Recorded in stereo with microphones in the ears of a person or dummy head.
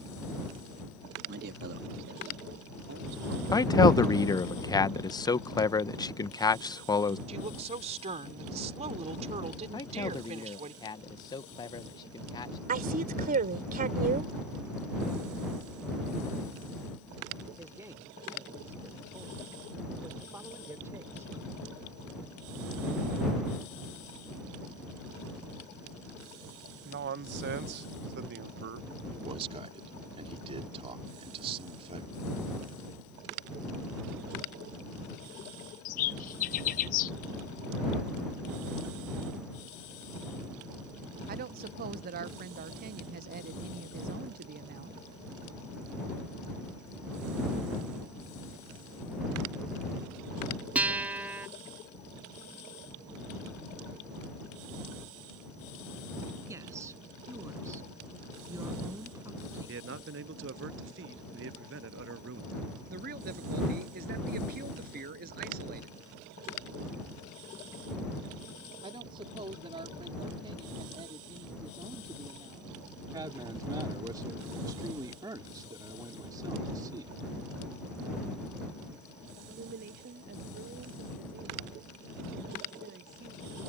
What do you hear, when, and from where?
1.3 s a man speaking: 60° right (ahead or behind); by 3.4 s 70° right (ahead or behind)
3.5 s a man speaking: 20° left (ahead or behind)
7.3 s a woman speaking: 40° right (ahead or behind)
9.7 s a man speaking: 25° left (ahead or behind)
12.7 s a woman speaking: 45° right (ahead or behind)
17.6 s a man speaking: 15° right (ahead or behind)
26.9 s a man speaking: 55° right (ahead or behind)
29.1 s a man speaking: 35° right (ahead or behind)
35.9 s a bird: 50° left (ahead or behind)
41.3 s a woman speaking: 45° right (ahead or behind)
50.8 s a guitar: 10° right (ahead or behind)
56.5 s a woman speaking: 20° right (ahead or behind)
59.7 s a man speaking: 65° right (ahead or behind)
62.9 s a man speaking: 55° right (ahead or behind)
68.8 s a woman speaking: 30° right (ahead or behind)
73.1 s a man speaking: 20° right (ahead or behind)
79.5 s a woman speaking: 50° right (ahead or behind)